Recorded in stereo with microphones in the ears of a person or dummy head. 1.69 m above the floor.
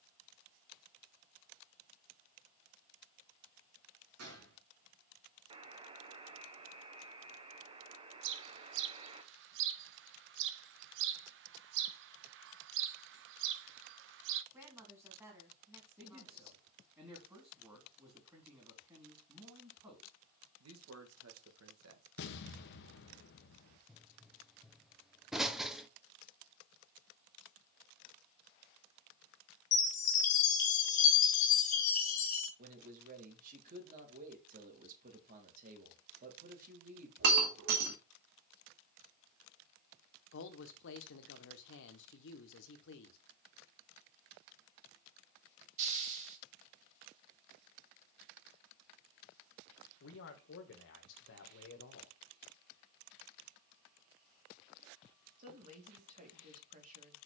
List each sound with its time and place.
4.2 s a gunshot: 85° right, 4.5 m
5.5 s a buzzer: 35° right (ahead or behind), 1.0 m
8.2 s a bird: 65° right (ahead or behind), 0.7 m
14.5 s a woman speaking: 20° right (ahead or behind), 3 m
16.0 s a man speaking: 20° right (ahead or behind), 3 m
20.6 s a man speaking: 80° right, 2 m
22.2 s an explosion: 60° left (ahead or behind), 0.9 m
23.9 s a pop: centre (ahead or behind), 0.9 m
29.7 s a chime: 50° left (ahead or behind), 1.8 m
32.6 s a man speaking: 50° right (ahead or behind), 3 m
37.2 s breaking glass: 55° right (ahead or behind), 2 m
40.3 s a man speaking: 65° left (ahead or behind), 1.2 m
45.8 s a hiss: 40° right (ahead or behind), 3.5 m
50.0 s a man speaking: 75° left (ahead or behind), 1.5 m
55.4 s a woman speaking: 45° right (ahead or behind), 3 m